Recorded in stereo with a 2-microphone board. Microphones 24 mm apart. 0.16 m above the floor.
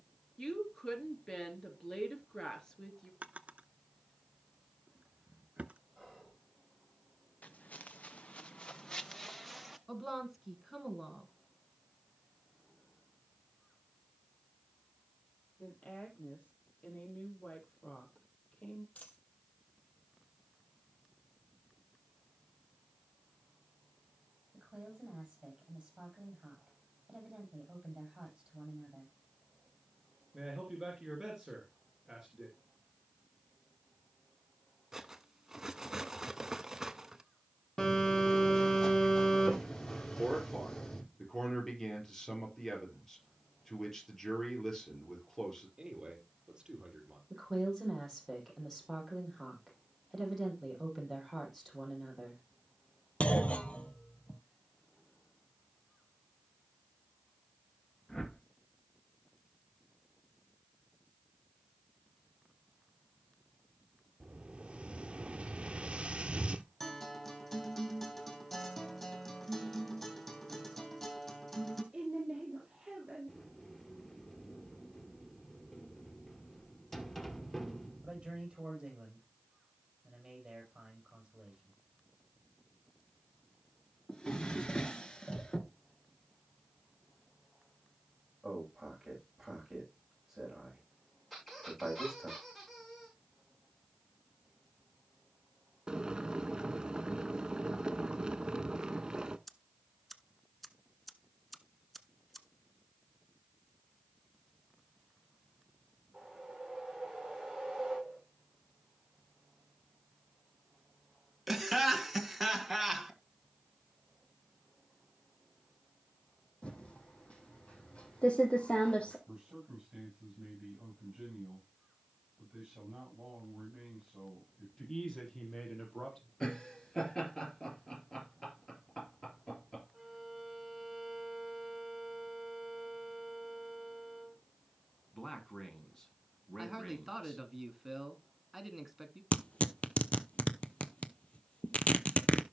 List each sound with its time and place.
0.4 s a woman speaking: 25° left (ahead or behind), 2.5 m
3.2 s a drawer: 60° right (ahead or behind), 0.5 m
6.0 s whispering: centre (ahead or behind), 7.5 m
7.4 s footsteps: 80° left, 1.3 m; by 9.8 s centre (ahead or behind), 1.1 m
9.9 s a woman speaking: centre (ahead or behind), 1.4 m
15.6 s a woman speaking: 75° left (ahead or behind), 4 m
18.9 s a dropped coin: 65° left (ahead or behind), 2.5 m
24.5 s a woman speaking: 35° right (ahead or behind), 6.5 m
30.3 s a man speaking: 15° right (ahead or behind), 3 m
34.9 s cutlery clinking: 15° right (ahead or behind), 0.9 m
37.8 s a phone buzzing: 30° left (ahead or behind), 3.5 m
40.0 s a man speaking: 15° left (ahead or behind), 4 m
45.8 s a man speaking: 30° right (ahead or behind), 3.5 m
47.3 s a woman speaking: 5° left (ahead or behind), 6 m
53.2 s a clunk: 60° left (ahead or behind), 0.9 m
58.1 s a whoosh: 30° left (ahead or behind), 2 m
64.2 s an explosion: 45° right (ahead or behind), 0.9 m
66.8 s a guitar: 15° left (ahead or behind), 3 m
71.9 s a woman speaking: 20° right (ahead or behind), 5 m
73.3 s a sliding door: 15° left (ahead or behind), 2 m
78.0 s a man speaking: 30° right (ahead or behind), 6.5 m
84.1 s a drawer: 35° left (ahead or behind), 1.3 m
88.4 s a man speaking: 10° right (ahead or behind), 9 m
91.3 s a squeak: 5° left (ahead or behind), 5.5 m
95.9 s boiling: 35° right (ahead or behind), 0.7 m
99.5 s ticking: 5° left (ahead or behind), 1.0 m
106.1 s a whoosh: 25° right (ahead or behind), 9 m
111.5 s laughter: 5° right (ahead or behind), 1.8 m
116.6 s typing on a keyboard: 50° left (ahead or behind), 3 m
119.3 s a man speaking: 30° right (ahead or behind), 9 m
124.8 s a man speaking: 20° left (ahead or behind), 4 m
126.4 s laughter: 20° left (ahead or behind), 3 m
129.9 s a violin: 5° right (ahead or behind), 1.8 m
135.1 s a man speaking: 25° left (ahead or behind), 1.7 m
136.6 s a man speaking: 10° right (ahead or behind), 1.2 m
139.3 s tearing paper: 60° left (ahead or behind), 0.6 m